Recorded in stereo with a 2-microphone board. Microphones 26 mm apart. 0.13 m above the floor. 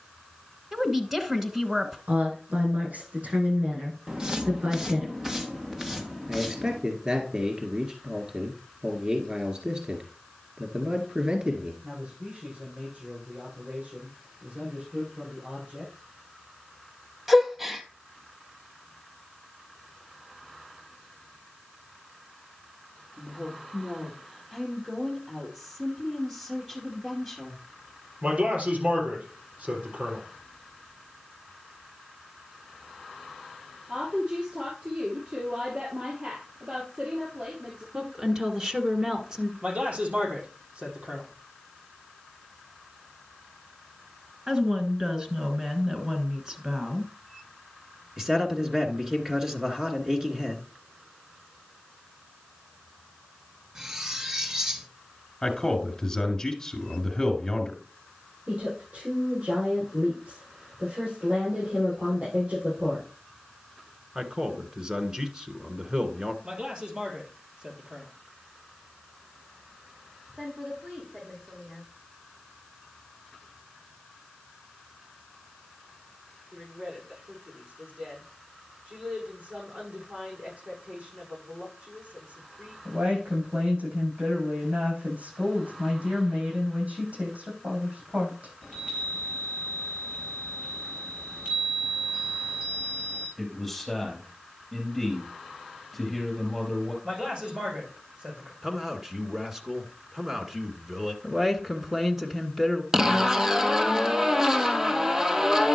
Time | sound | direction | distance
0.7 | a woman speaking | 15° right (ahead or behind) | 1.1 m
2.1 | a woman speaking | 75° right (ahead or behind) | 6.5 m
4.1 | footsteps | 35° right (ahead or behind) | 1.1 m
6.3 | a man speaking | 35° right (ahead or behind) | 1.8 m
11.8 | a man speaking | 65° right (ahead or behind) | 6.5 m
17.3 | a gasp | 10° right (ahead or behind) | 1.1 m
23.2 | a woman speaking | 10° right (ahead or behind) | 3.5 m
28.2 | a man speaking | 60° right (ahead or behind) | 4 m
33.9 | a woman speaking | 45° right (ahead or behind) | 3 m
37.9 | a woman speaking | 25° right (ahead or behind) | 1.5 m
39.6 | a man speaking | 55° right (ahead or behind) | 4 m
44.5 | a woman speaking | 25° right (ahead or behind) | 1.5 m
48.2 | a man speaking | 20° right (ahead or behind) | 2 m
53.8 | cutlery clinking | 20° right (ahead or behind) | 1.2 m
55.4 | a man speaking | 20° left (ahead or behind) | 1.9 m
58.5 | a woman speaking | 60° right (ahead or behind) | 6 m
64.2 | a man speaking | 30° right (ahead or behind) | 1.2 m
66.4 | a man speaking | 40° right (ahead or behind) | 3.5 m
70.4 | a woman speaking | 40° right (ahead or behind) | 7 m
76.5 | a woman speaking | 55° right (ahead or behind) | 8.5 m
82.8 | a woman speaking | 75° right (ahead or behind) | 7 m
88.6 | a chime | 40° right (ahead or behind) | 3 m
93.4 | a man speaking | centre (ahead or behind) | 3.5 m
97.0 | a man speaking | 40° right (ahead or behind) | 7 m
98.6 | a man speaking | 20° right (ahead or behind) | 1.7 m
101.2 | a woman speaking | 15° right (ahead or behind) | 1.5 m
102.9 | a zipper | 20° right (ahead or behind) | 1.2 m